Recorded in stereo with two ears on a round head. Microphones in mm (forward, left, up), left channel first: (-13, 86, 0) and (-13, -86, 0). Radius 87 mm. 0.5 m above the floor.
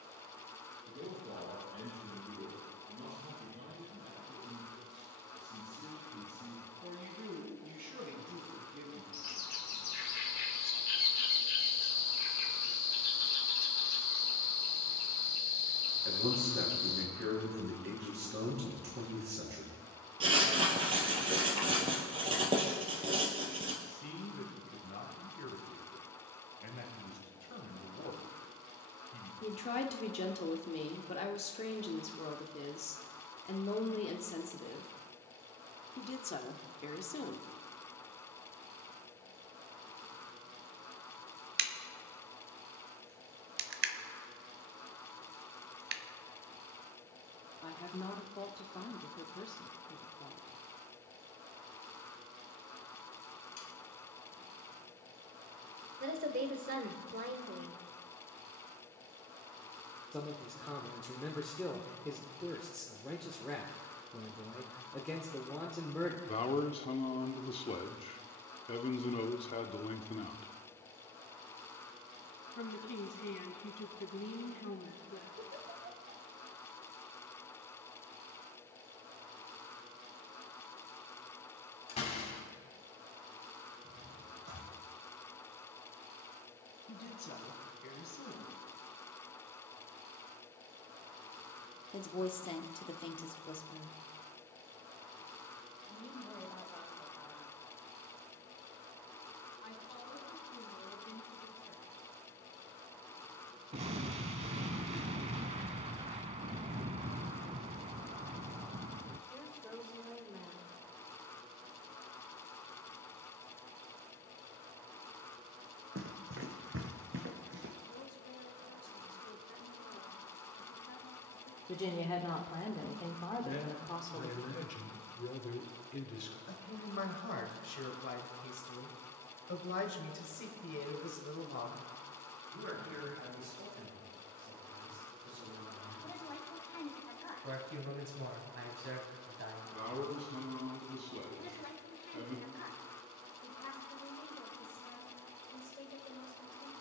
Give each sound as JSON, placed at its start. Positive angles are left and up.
{"t": 0.9, "sound": "a man speaking", "side_deg": -35, "distance_m": 7.5}
{"t": 6.8, "sound": "a man speaking", "side_deg": -45, "distance_m": 5.0}
{"t": 9.1, "sound": "a bird", "side_deg": 50, "distance_m": 1.9}
{"t": 16.1, "sound": "a man speaking", "side_deg": -55, "distance_m": 5.0}
{"t": 20.2, "sound": "writing", "side_deg": -25, "distance_m": 1.8}
{"t": 23.9, "sound": "a man speaking", "side_deg": 55, "distance_m": 3.0}
{"t": 29.4, "sound": "a woman speaking", "side_deg": 35, "distance_m": 0.9}
{"t": 36.0, "sound": "a woman speaking", "side_deg": 35, "distance_m": 1.0}
{"t": 41.6, "sound": "a crack", "side_deg": -50, "distance_m": 0.9}
{"t": 47.6, "sound": "a woman speaking", "side_deg": 20, "distance_m": 0.8}
{"t": 53.6, "sound": "sawing", "side_deg": 45, "distance_m": 3.0}
{"t": 56.0, "sound": "a woman speaking", "side_deg": -45, "distance_m": 1.3}
{"t": 60.1, "sound": "a man speaking", "side_deg": 5, "distance_m": 1.0}
{"t": 66.3, "sound": "a man speaking", "side_deg": 30, "distance_m": 0.9}
{"t": 72.5, "sound": "a woman speaking", "side_deg": 65, "distance_m": 3.5}
{"t": 75.4, "sound": "a giggle", "side_deg": -40, "distance_m": 1.2}
{"t": 81.9, "sound": "a door slam", "side_deg": 35, "distance_m": 2.5}
{"t": 83.8, "sound": "a drawer", "side_deg": -60, "distance_m": 7.0}
{"t": 86.9, "sound": "a woman speaking", "side_deg": 60, "distance_m": 3.5}
{"t": 91.9, "sound": "a woman speaking", "side_deg": 25, "distance_m": 0.8}
{"t": 95.9, "sound": "a woman speaking", "side_deg": 0, "distance_m": 2.0}
{"t": 99.6, "sound": "a woman speaking", "side_deg": 30, "distance_m": 5.0}
{"t": 103.7, "sound": "an explosion", "side_deg": -35, "distance_m": 0.7}
{"t": 109.3, "sound": "a woman speaking", "side_deg": -5, "distance_m": 1.6}
{"t": 116.0, "sound": "running footsteps", "side_deg": -70, "distance_m": 1.5}
{"t": 117.9, "sound": "a woman speaking", "side_deg": 65, "distance_m": 2.5}
{"t": 121.7, "sound": "a woman speaking", "side_deg": 20, "distance_m": 1.0}
{"t": 123.4, "sound": "a man speaking", "side_deg": 40, "distance_m": 1.8}
{"t": 126.5, "sound": "a man speaking", "side_deg": 65, "distance_m": 2.5}
{"t": 132.5, "sound": "a man speaking", "side_deg": -65, "distance_m": 6.5}
{"t": 136.0, "sound": "a woman speaking", "side_deg": 20, "distance_m": 3.0}
{"t": 137.4, "sound": "a man speaking", "side_deg": -70, "distance_m": 3.0}
{"t": 139.7, "sound": "a man speaking", "side_deg": -70, "distance_m": 4.0}
{"t": 141.4, "sound": "a woman speaking", "side_deg": 50, "distance_m": 1.9}
{"t": 143.4, "sound": "a woman speaking", "side_deg": 25, "distance_m": 2.5}